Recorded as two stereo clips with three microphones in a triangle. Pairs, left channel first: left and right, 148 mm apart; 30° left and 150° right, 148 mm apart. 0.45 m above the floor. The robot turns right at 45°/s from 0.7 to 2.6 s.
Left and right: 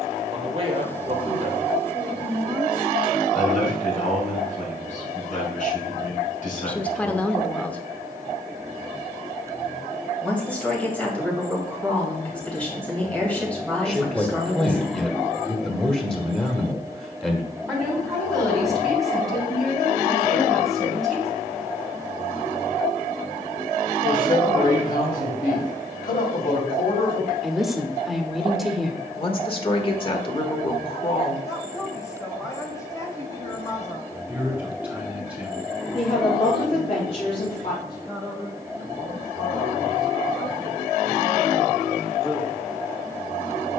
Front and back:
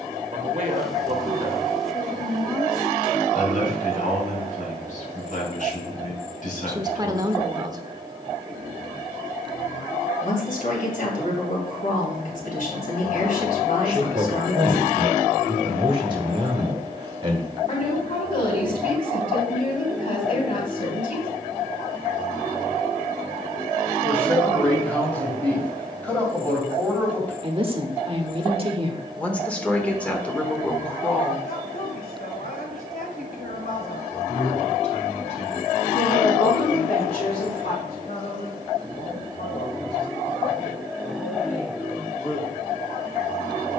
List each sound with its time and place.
0.3 s a man speaking: 135° right, 1.7 m; by 1.6 s 90° right, 1.7 m
1.9 s a woman speaking: 45° right, 1.1 m; by 3.2 s 15° right, 1.1 m
3.3 s a man speaking: 60° left, 3 m
6.7 s a woman speaking: 165° left, 0.8 m
10.2 s a woman speaking: 10° left, 3 m
13.8 s a man speaking: 170° left, 1.3 m
17.7 s a woman speaking: straight ahead, 3.5 m
24.0 s a man speaking: 110° left, 2.5 m
27.4 s a woman speaking: straight behind, 1.0 m
29.2 s a woman speaking: 105° left, 1.2 m
31.5 s a woman speaking: 25° left, 1.7 m
34.3 s a man speaking: 10° right, 3.5 m
35.9 s a woman speaking: 55° left, 3.5 m
37.8 s a man speaking: 35° left, 3 m